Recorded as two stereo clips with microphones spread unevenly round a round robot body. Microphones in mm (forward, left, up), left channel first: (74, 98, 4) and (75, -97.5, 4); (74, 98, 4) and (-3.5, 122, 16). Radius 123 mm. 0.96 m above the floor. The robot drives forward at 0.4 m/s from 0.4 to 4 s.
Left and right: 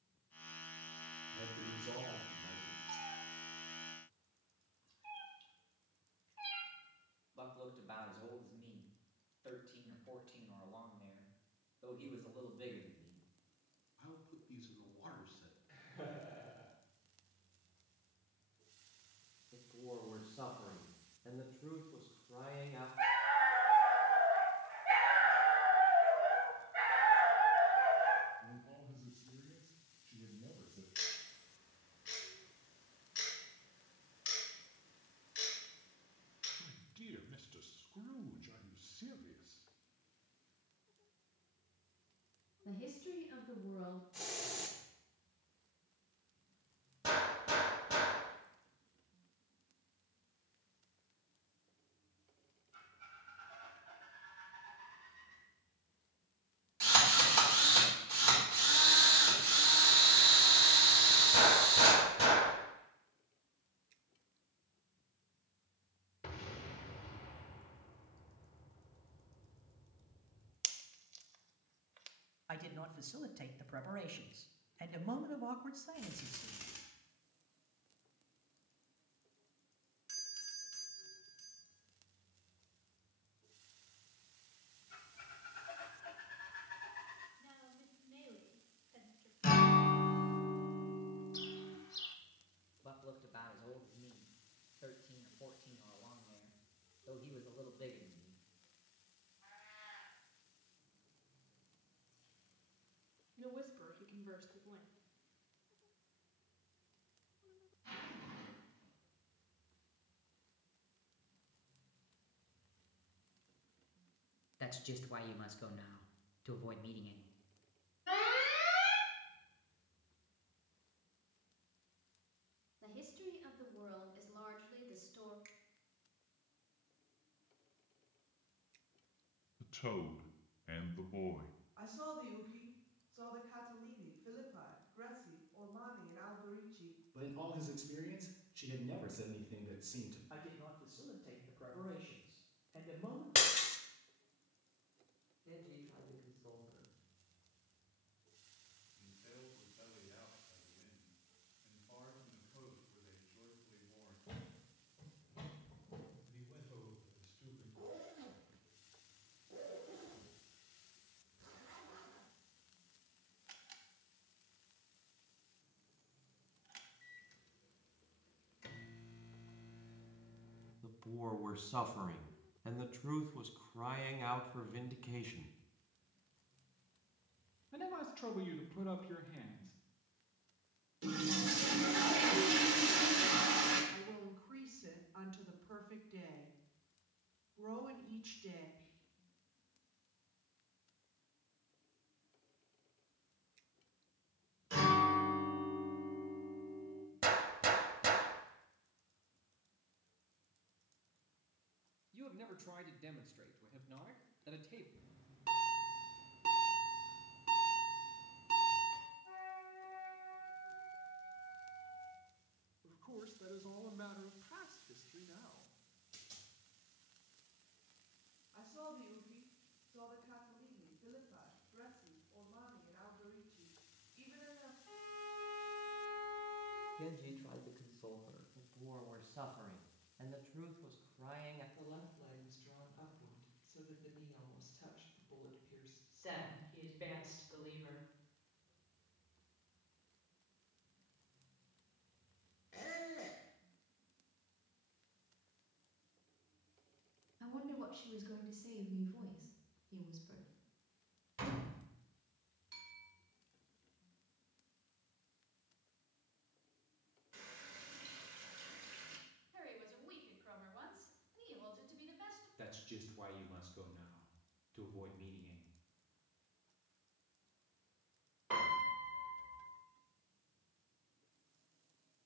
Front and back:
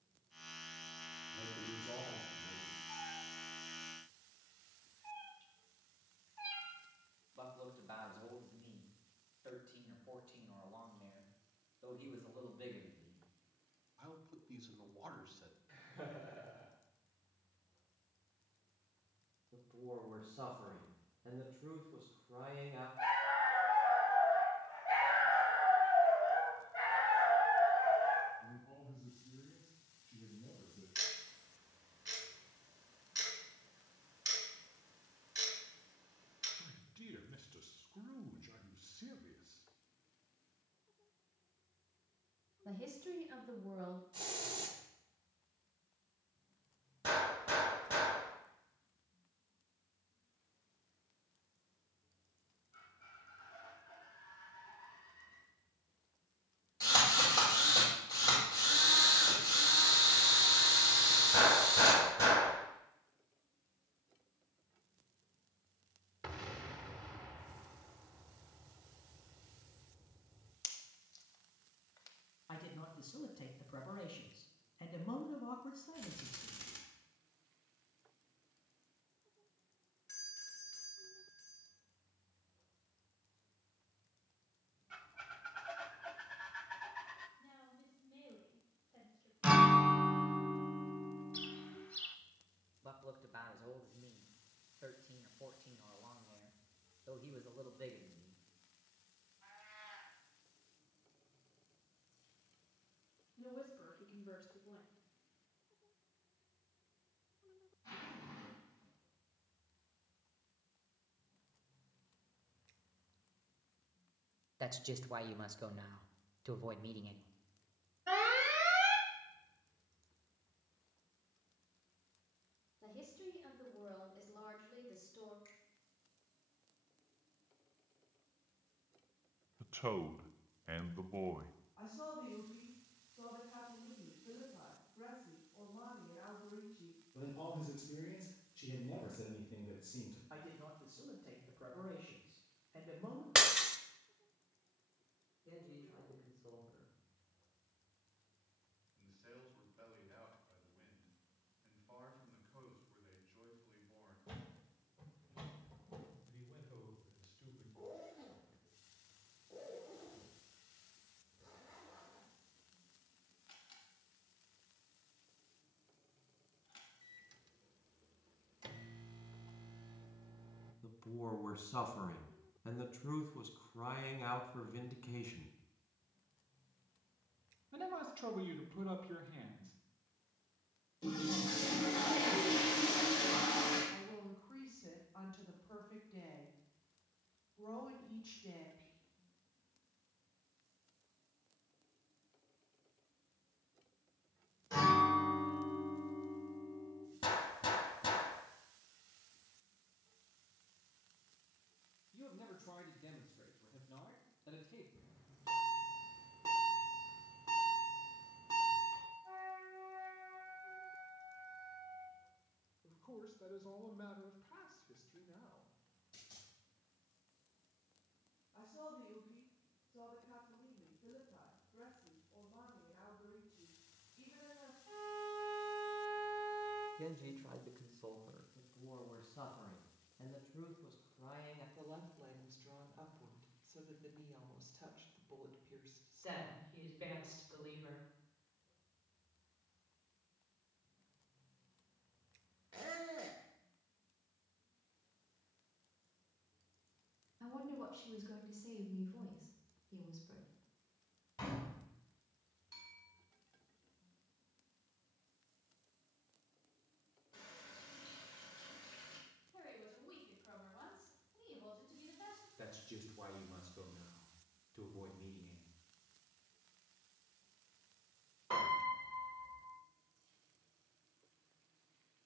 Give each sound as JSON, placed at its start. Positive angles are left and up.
{"t": 1.3, "sound": "a man speaking", "azimuth_deg": -75, "distance_m": 1.4}
{"t": 2.9, "sound": "a cat meowing", "azimuth_deg": -90, "distance_m": 0.7}
{"t": 7.3, "sound": "a man speaking", "azimuth_deg": -165, "distance_m": 2.0}
{"t": 14.0, "sound": "a man speaking", "azimuth_deg": 125, "distance_m": 1.4}
{"t": 15.7, "sound": "laughter", "azimuth_deg": 180, "distance_m": 2.5}
{"t": 19.5, "sound": "a man speaking", "azimuth_deg": 175, "distance_m": 1.0}
{"t": 23.0, "sound": "a dog barking", "azimuth_deg": -95, "distance_m": 4.5}
{"t": 28.4, "sound": "a man speaking", "azimuth_deg": -75, "distance_m": 1.8}
{"t": 30.9, "sound": "ticking", "azimuth_deg": 135, "distance_m": 2.5}
{"t": 36.6, "sound": "a man speaking", "azimuth_deg": -160, "distance_m": 0.6}
{"t": 42.6, "sound": "a woman speaking", "azimuth_deg": 115, "distance_m": 1.1}
{"t": 44.1, "sound": "a hiss", "azimuth_deg": 180, "distance_m": 0.6}
{"t": 47.0, "sound": "a gunshot", "azimuth_deg": -165, "distance_m": 1.9}
{"t": 52.7, "sound": "a squeak", "azimuth_deg": -75, "distance_m": 5.0}
{"t": 56.8, "sound": "a drill", "azimuth_deg": -125, "distance_m": 3.5}
{"t": 61.3, "sound": "a gunshot", "azimuth_deg": -155, "distance_m": 4.0}
{"t": 66.2, "sound": "an explosion", "azimuth_deg": 155, "distance_m": 1.0}
{"t": 70.6, "sound": "a pop", "azimuth_deg": -45, "distance_m": 0.6}
{"t": 72.5, "sound": "a man speaking", "azimuth_deg": -50, "distance_m": 1.0}
{"t": 75.9, "sound": "a rattle", "azimuth_deg": -170, "distance_m": 0.8}
{"t": 80.1, "sound": "a doorbell", "azimuth_deg": -45, "distance_m": 1.5}
{"t": 84.9, "sound": "a squeak", "azimuth_deg": 90, "distance_m": 0.6}
{"t": 87.4, "sound": "a woman speaking", "azimuth_deg": -95, "distance_m": 4.0}
{"t": 89.4, "sound": "a guitar", "azimuth_deg": 90, "distance_m": 0.9}
{"t": 91.3, "sound": "a bird", "azimuth_deg": 50, "distance_m": 0.5}
{"t": 92.8, "sound": "a man speaking", "azimuth_deg": 140, "distance_m": 0.6}
{"t": 99.4, "sound": "a cat meowing", "azimuth_deg": 165, "distance_m": 4.0}
{"t": 103.4, "sound": "a woman speaking", "azimuth_deg": -60, "distance_m": 1.8}
{"t": 107.8, "sound": "a zipper", "azimuth_deg": -135, "distance_m": 4.0}
{"t": 114.6, "sound": "a man speaking", "azimuth_deg": 125, "distance_m": 0.7}
{"t": 118.1, "sound": "an alarm", "azimuth_deg": 110, "distance_m": 1.8}
{"t": 122.8, "sound": "a woman speaking", "azimuth_deg": -120, "distance_m": 1.5}
{"t": 125.5, "sound": "a finger snap", "azimuth_deg": -65, "distance_m": 1.1}
{"t": 129.6, "sound": "a man speaking", "azimuth_deg": 100, "distance_m": 0.6}
{"t": 131.8, "sound": "a woman speaking", "azimuth_deg": -85, "distance_m": 5.0}
{"t": 137.1, "sound": "a man speaking", "azimuth_deg": -60, "distance_m": 2.5}
{"t": 140.3, "sound": "a man speaking", "azimuth_deg": -170, "distance_m": 1.7}
{"t": 143.3, "sound": "breaking glass", "azimuth_deg": 105, "distance_m": 0.6}
{"t": 145.4, "sound": "a man speaking", "azimuth_deg": -140, "distance_m": 2.5}
{"t": 148.9, "sound": "a man speaking", "azimuth_deg": 160, "distance_m": 5.0}
{"t": 154.3, "sound": "a thud", "azimuth_deg": 165, "distance_m": 4.5}
{"t": 156.3, "sound": "a man speaking", "azimuth_deg": -175, "distance_m": 3.5}
{"t": 157.8, "sound": "a zipper", "azimuth_deg": -115, "distance_m": 0.6}
{"t": 163.5, "sound": "a camera shutter", "azimuth_deg": -50, "distance_m": 1.0}
{"t": 167.0, "sound": "a microwave", "azimuth_deg": 135, "distance_m": 0.6}
{"t": 170.8, "sound": "a man speaking", "azimuth_deg": -20, "distance_m": 0.8}
{"t": 177.7, "sound": "a man speaking", "azimuth_deg": 175, "distance_m": 0.9}
{"t": 181.0, "sound": "a toilet flushing", "azimuth_deg": -85, "distance_m": 1.5}
{"t": 183.9, "sound": "a woman speaking", "azimuth_deg": -90, "distance_m": 1.7}
{"t": 188.8, "sound": "whispering", "azimuth_deg": 155, "distance_m": 0.5}
{"t": 194.7, "sound": "a guitar", "azimuth_deg": -125, "distance_m": 2.5}
{"t": 197.2, "sound": "a gunshot", "azimuth_deg": -50, "distance_m": 0.7}
{"t": 202.1, "sound": "a man speaking", "azimuth_deg": -45, "distance_m": 1.6}
{"t": 204.9, "sound": "a bell", "azimuth_deg": -140, "distance_m": 1.8}
{"t": 209.2, "sound": "a flute", "azimuth_deg": 115, "distance_m": 5.0}
{"t": 212.8, "sound": "a man speaking", "azimuth_deg": -100, "distance_m": 0.7}
{"t": 216.1, "sound": "a dropped coin", "azimuth_deg": -90, "distance_m": 4.5}
{"t": 218.5, "sound": "a woman speaking", "azimuth_deg": -65, "distance_m": 4.0}
{"t": 224.9, "sound": "a violin", "azimuth_deg": 175, "distance_m": 2.5}
{"t": 227.0, "sound": "a man speaking", "azimuth_deg": 150, "distance_m": 0.9}
{"t": 228.6, "sound": "a man speaking", "azimuth_deg": -50, "distance_m": 1.0}
{"t": 231.8, "sound": "a woman speaking", "azimuth_deg": 115, "distance_m": 2.5}
{"t": 236.2, "sound": "a woman speaking", "azimuth_deg": -170, "distance_m": 3.5}
{"t": 242.7, "sound": "a squeak", "azimuth_deg": 150, "distance_m": 1.2}
{"t": 247.4, "sound": "a woman speaking", "azimuth_deg": -140, "distance_m": 1.9}
{"t": 251.4, "sound": "a door slam", "azimuth_deg": -85, "distance_m": 3.0}
{"t": 252.7, "sound": "a bell", "azimuth_deg": -130, "distance_m": 1.8}
{"t": 257.3, "sound": "a running tap", "azimuth_deg": -85, "distance_m": 1.9}
{"t": 259.5, "sound": "a woman speaking", "azimuth_deg": -75, "distance_m": 2.0}
{"t": 262.6, "sound": "a man speaking", "azimuth_deg": -150, "distance_m": 0.9}
{"t": 268.5, "sound": "a piano", "azimuth_deg": -175, "distance_m": 3.5}